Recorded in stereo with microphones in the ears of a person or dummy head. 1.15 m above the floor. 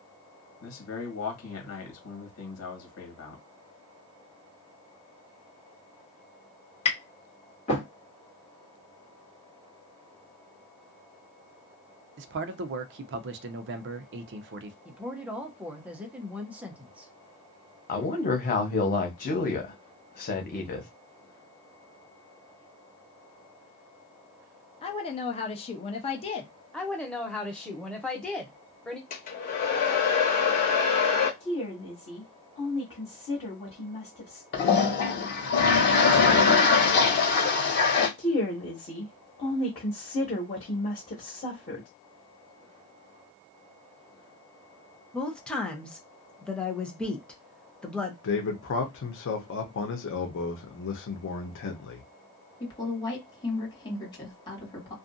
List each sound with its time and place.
0.6 s a man speaking: 70° left (ahead or behind), 1.7 m
6.8 s tapping: 30° left (ahead or behind), 1.5 m
12.2 s a man speaking: 55° right (ahead or behind), 0.5 m
14.8 s a woman speaking: 5° right (ahead or behind), 0.6 m
17.9 s a woman speaking: 40° left (ahead or behind), 0.9 m
24.8 s a woman speaking: 25° left (ahead or behind), 0.6 m
26.7 s a woman speaking: 5° left (ahead or behind), 0.7 m
29.1 s a hair dryer: 40° left (ahead or behind), 0.9 m
31.4 s a woman speaking: 30° left (ahead or behind), 1.0 m
34.5 s a toilet flushing: 55° left (ahead or behind), 1.7 m
38.2 s a woman speaking: 30° left (ahead or behind), 0.9 m
45.1 s a woman speaking: 5° left (ahead or behind), 0.8 m
48.2 s a man speaking: 60° left (ahead or behind), 0.8 m
52.6 s a woman speaking: 20° left (ahead or behind), 1.8 m